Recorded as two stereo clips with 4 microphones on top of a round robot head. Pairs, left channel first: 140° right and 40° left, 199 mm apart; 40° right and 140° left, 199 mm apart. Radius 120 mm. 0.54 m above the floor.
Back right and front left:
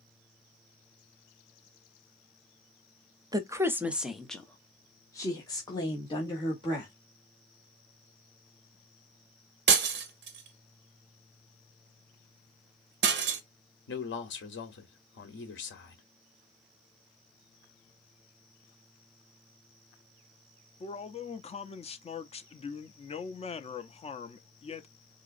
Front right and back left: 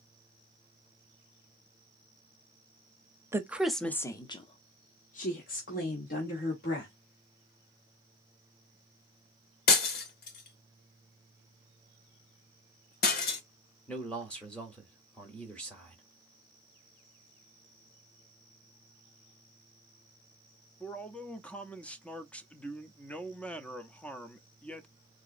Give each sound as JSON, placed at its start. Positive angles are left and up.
{"t": 3.3, "sound": "a woman speaking", "azimuth_deg": 85, "distance_m": 0.8}
{"t": 9.7, "sound": "breaking glass", "azimuth_deg": 5, "distance_m": 0.8}
{"t": 13.9, "sound": "a man speaking", "azimuth_deg": -125, "distance_m": 1.3}
{"t": 20.8, "sound": "a man speaking", "azimuth_deg": -120, "distance_m": 0.7}